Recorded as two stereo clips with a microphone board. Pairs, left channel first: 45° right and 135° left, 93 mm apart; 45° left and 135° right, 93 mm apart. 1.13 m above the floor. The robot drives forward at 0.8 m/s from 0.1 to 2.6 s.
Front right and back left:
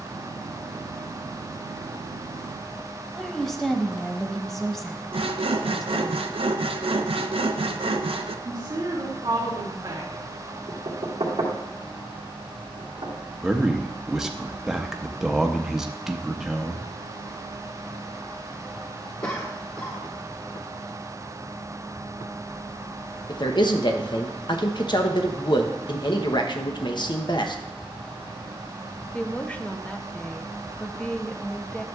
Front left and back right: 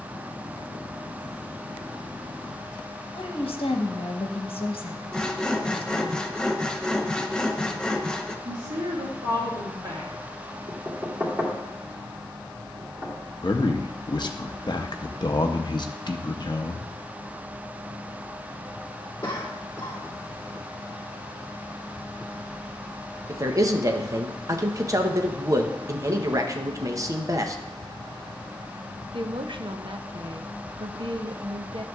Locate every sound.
3.1 s a woman speaking: 40° left, 1.0 m
5.1 s sawing: 125° left, 0.5 m
8.4 s a woman speaking: 175° right, 2.5 m
10.7 s knocking: 160° left, 2.5 m
13.4 s a man speaking: 50° left, 0.6 m
19.2 s a cough: 5° right, 1.3 m
23.3 s a man speaking: 85° right, 0.7 m
29.1 s a woman speaking: 120° right, 0.6 m